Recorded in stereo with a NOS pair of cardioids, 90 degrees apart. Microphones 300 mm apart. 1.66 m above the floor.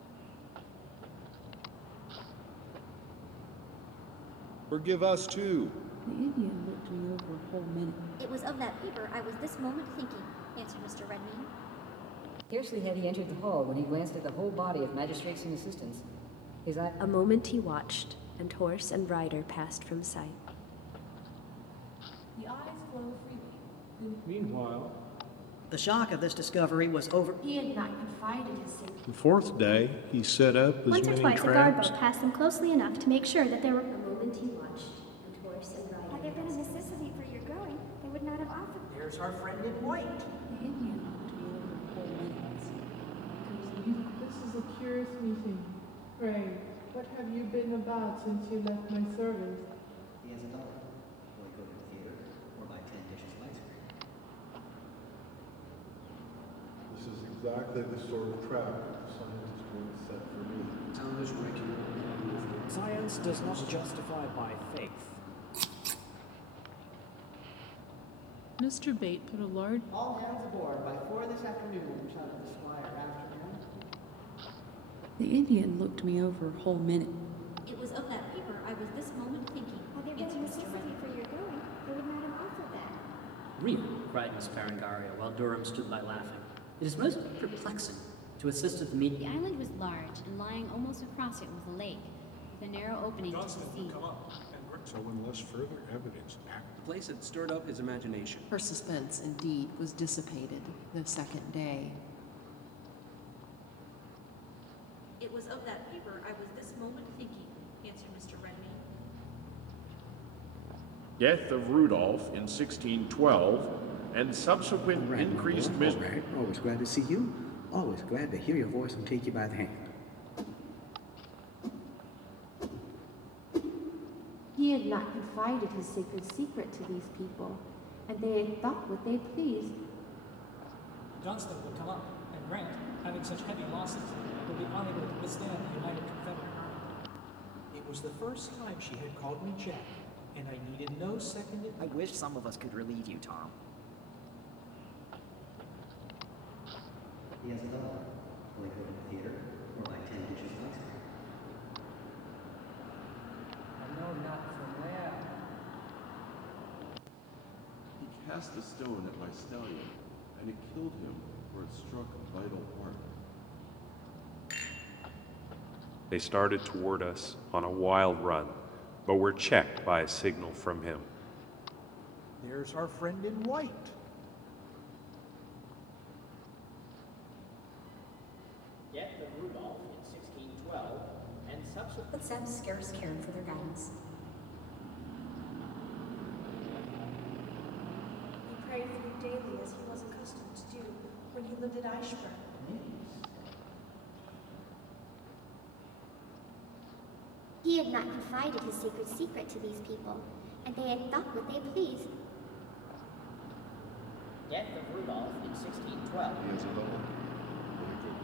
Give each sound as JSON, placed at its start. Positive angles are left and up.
{"t": 4.7, "sound": "a man speaking", "azimuth_deg": -25, "distance_m": 0.5}
{"t": 6.1, "sound": "a woman speaking", "azimuth_deg": -30, "distance_m": 0.7}
{"t": 8.2, "sound": "a woman speaking", "azimuth_deg": -10, "distance_m": 1.1}
{"t": 12.5, "sound": "a man speaking", "azimuth_deg": -15, "distance_m": 1.8}
{"t": 17.0, "sound": "a woman speaking", "azimuth_deg": 45, "distance_m": 0.5}
{"t": 22.4, "sound": "a woman speaking", "azimuth_deg": 15, "distance_m": 2.0}
{"t": 24.2, "sound": "a man speaking", "azimuth_deg": -45, "distance_m": 1.2}
{"t": 25.7, "sound": "a man speaking", "azimuth_deg": 55, "distance_m": 0.7}
{"t": 27.4, "sound": "a woman speaking", "azimuth_deg": -5, "distance_m": 4.0}
{"t": 29.1, "sound": "a man speaking", "azimuth_deg": 60, "distance_m": 0.6}
{"t": 30.9, "sound": "a woman speaking", "azimuth_deg": -55, "distance_m": 1.1}
{"t": 33.9, "sound": "a woman speaking", "azimuth_deg": 45, "distance_m": 6.5}
{"t": 36.1, "sound": "a woman speaking", "azimuth_deg": 5, "distance_m": 4.0}
{"t": 38.9, "sound": "a man speaking", "azimuth_deg": 10, "distance_m": 5.5}
{"t": 40.5, "sound": "a woman speaking", "azimuth_deg": -5, "distance_m": 3.5}
{"t": 44.2, "sound": "a woman speaking", "azimuth_deg": 30, "distance_m": 1.5}
{"t": 50.2, "sound": "a man speaking", "azimuth_deg": 20, "distance_m": 6.0}
{"t": 56.9, "sound": "a man speaking", "azimuth_deg": -30, "distance_m": 2.0}
{"t": 60.9, "sound": "a man speaking", "azimuth_deg": 70, "distance_m": 6.0}
{"t": 62.7, "sound": "a man speaking", "azimuth_deg": 25, "distance_m": 1.3}
{"t": 65.5, "sound": "scissors", "azimuth_deg": -55, "distance_m": 0.5}
{"t": 68.6, "sound": "a woman speaking", "azimuth_deg": 50, "distance_m": 0.5}
{"t": 69.9, "sound": "a man speaking", "azimuth_deg": 30, "distance_m": 5.5}
{"t": 75.2, "sound": "a woman speaking", "azimuth_deg": -40, "distance_m": 0.7}
{"t": 77.7, "sound": "a woman speaking", "azimuth_deg": 15, "distance_m": 4.5}
{"t": 79.9, "sound": "a woman speaking", "azimuth_deg": 20, "distance_m": 4.5}
{"t": 83.6, "sound": "a man speaking", "azimuth_deg": -55, "distance_m": 1.2}
{"t": 89.2, "sound": "a woman speaking", "azimuth_deg": 25, "distance_m": 1.0}
{"t": 93.3, "sound": "a man speaking", "azimuth_deg": 70, "distance_m": 2.5}
{"t": 94.9, "sound": "a man speaking", "azimuth_deg": 50, "distance_m": 1.0}
{"t": 96.8, "sound": "a man speaking", "azimuth_deg": -40, "distance_m": 0.7}
{"t": 98.5, "sound": "a woman speaking", "azimuth_deg": 60, "distance_m": 0.9}
{"t": 105.2, "sound": "a woman speaking", "azimuth_deg": 55, "distance_m": 2.5}
{"t": 111.2, "sound": "a man speaking", "azimuth_deg": -60, "distance_m": 0.6}
{"t": 115.0, "sound": "a man speaking", "azimuth_deg": 35, "distance_m": 1.2}
{"t": 120.4, "sound": "a whoosh", "azimuth_deg": 10, "distance_m": 1.8}
{"t": 124.6, "sound": "a woman speaking", "azimuth_deg": 10, "distance_m": 0.9}
{"t": 131.2, "sound": "a man speaking", "azimuth_deg": 20, "distance_m": 4.5}
{"t": 137.7, "sound": "a man speaking", "azimuth_deg": 20, "distance_m": 2.0}
{"t": 141.8, "sound": "a man speaking", "azimuth_deg": -65, "distance_m": 0.7}
{"t": 147.4, "sound": "a man speaking", "azimuth_deg": 45, "distance_m": 4.5}
{"t": 153.8, "sound": "a man speaking", "azimuth_deg": -15, "distance_m": 2.5}
{"t": 158.0, "sound": "a man speaking", "azimuth_deg": 50, "distance_m": 1.0}
{"t": 164.5, "sound": "a rattle", "azimuth_deg": 35, "distance_m": 1.4}
{"t": 166.1, "sound": "a man speaking", "azimuth_deg": 0, "distance_m": 0.5}
{"t": 172.4, "sound": "a man speaking", "azimuth_deg": 10, "distance_m": 0.7}
{"t": 178.9, "sound": "a man speaking", "azimuth_deg": 25, "distance_m": 6.0}
{"t": 182.1, "sound": "a woman speaking", "azimuth_deg": 35, "distance_m": 3.5}
{"t": 188.5, "sound": "a woman speaking", "azimuth_deg": 35, "distance_m": 4.5}
{"t": 192.6, "sound": "a man speaking", "azimuth_deg": 50, "distance_m": 5.5}
{"t": 197.6, "sound": "a woman speaking", "azimuth_deg": -35, "distance_m": 1.6}
{"t": 204.5, "sound": "a man speaking", "azimuth_deg": 15, "distance_m": 2.5}
{"t": 206.4, "sound": "a man speaking", "azimuth_deg": -60, "distance_m": 1.4}